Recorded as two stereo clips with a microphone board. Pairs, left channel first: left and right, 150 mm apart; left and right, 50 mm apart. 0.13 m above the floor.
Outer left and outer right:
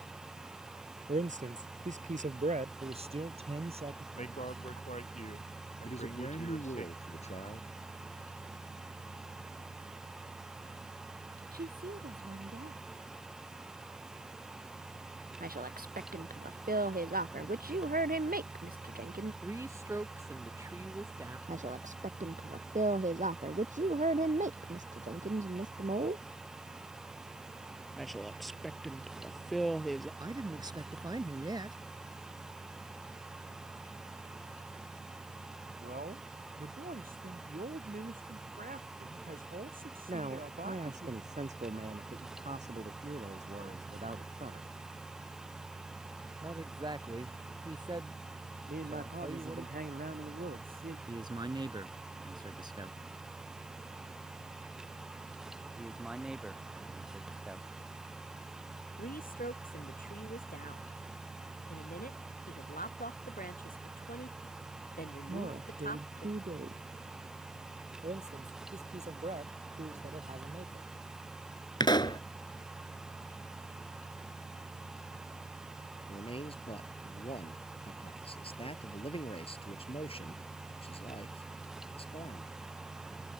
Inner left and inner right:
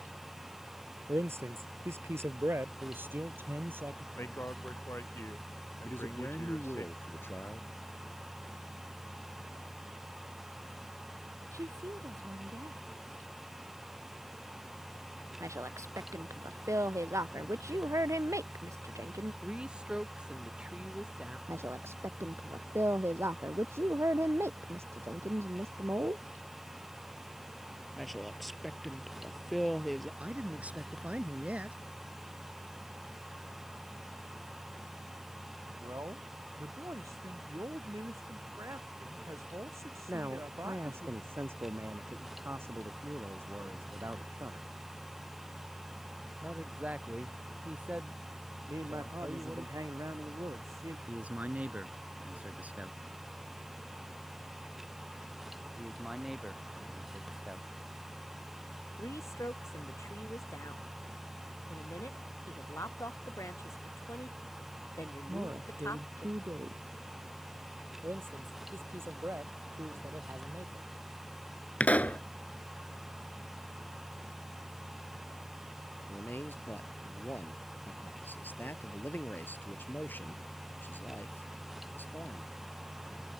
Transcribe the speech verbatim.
For instance, this piece of bread. There is still ten seconds. May God work like you. It is a brand new world for the child. You feel that one day. I shall expect him to fulfill his offer, which you heard him make, Mister Duncan. Three strokes and the tree was down. I shall expect him to fulfill his offer, which you heard him make, Mister Duncan and Mister Mole. I shall expect him to fulfill his... I didn't expect to find him yet. Well, the boys think the old minister has all succeeded. Now, I asked a sensible man if it was possible to hear those words without a thump. Not exactly. He said, we my parties would have hung around in the woods. He is my neighbor, said the scout. He is my neighbor, said the scout. Three strokes and the tree was down. In a minute, he had lopped off the branches for twenty feet, then removed the top two days. For instance, this piece of bread proves that it has a maker. Remain is brought one, is that of the living race to which motion, which is life, is formed.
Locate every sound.
1.1 s a man speaking: 55° right (ahead or behind)
2.8 s a man speaking: 45° right (ahead or behind)
4.1 s a man speaking: 55° left (ahead or behind)
5.8 s a man speaking: 50° left (ahead or behind)
11.5 s a woman speaking: 85° right
15.4 s a woman speaking: 80° right
19.4 s a woman speaking: 20° right (ahead or behind)
21.5 s a woman speaking: 55° right (ahead or behind)
28.0 s a woman speaking: centre (ahead or behind)
30.2 s a man speaking: 30° right (ahead or behind)
35.8 s a man speaking: 70° right (ahead or behind)
40.1 s a man speaking: 50° right (ahead or behind)
46.4 s a man speaking: 30° right (ahead or behind)
48.7 s a man speaking: 85° right
51.1 s a man speaking: 30° right (ahead or behind)
55.8 s a man speaking: 5° right (ahead or behind)
59.0 s a woman speaking: 75° left (ahead or behind)
65.3 s a woman speaking: 60° right (ahead or behind)
68.0 s a man speaking: 50° right (ahead or behind)
71.8 s a pop: 30° left (ahead or behind)
76.1 s a man speaking: 40° left (ahead or behind)